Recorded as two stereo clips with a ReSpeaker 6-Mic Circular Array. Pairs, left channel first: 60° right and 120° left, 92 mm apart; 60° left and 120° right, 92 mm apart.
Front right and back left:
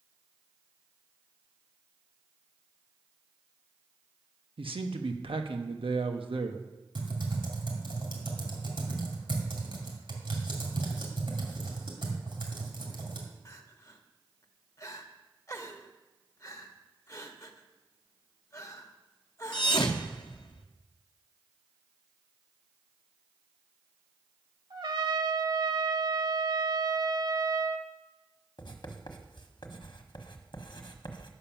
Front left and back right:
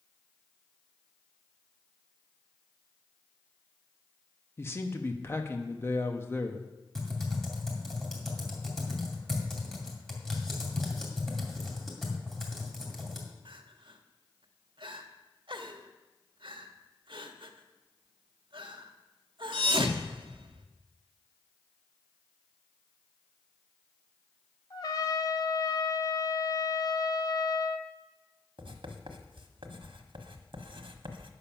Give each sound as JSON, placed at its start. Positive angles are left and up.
{"t": 4.6, "sound": "a man speaking", "azimuth_deg": 125, "distance_m": 1.1}
{"t": 7.0, "sound": "typing on a keyboard", "azimuth_deg": 145, "distance_m": 2.5}
{"t": 13.4, "sound": "crying", "azimuth_deg": -115, "distance_m": 1.0}
{"t": 19.5, "sound": "a thud", "azimuth_deg": -95, "distance_m": 0.9}
{"t": 24.7, "sound": "a trumpet", "azimuth_deg": 95, "distance_m": 1.3}
{"t": 28.6, "sound": "writing", "azimuth_deg": -95, "distance_m": 1.3}